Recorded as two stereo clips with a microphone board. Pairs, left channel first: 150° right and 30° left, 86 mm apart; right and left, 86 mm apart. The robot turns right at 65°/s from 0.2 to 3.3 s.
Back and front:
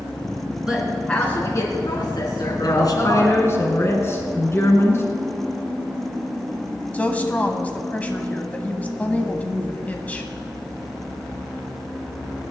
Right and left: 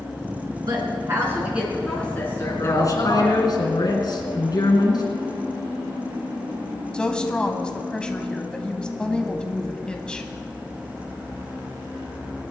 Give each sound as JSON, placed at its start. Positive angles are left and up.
{"t": 0.7, "sound": "a woman speaking", "azimuth_deg": 105, "distance_m": 2.5}
{"t": 2.6, "sound": "a woman speaking", "azimuth_deg": -140, "distance_m": 2.5}
{"t": 6.9, "sound": "a woman speaking", "azimuth_deg": -145, "distance_m": 1.0}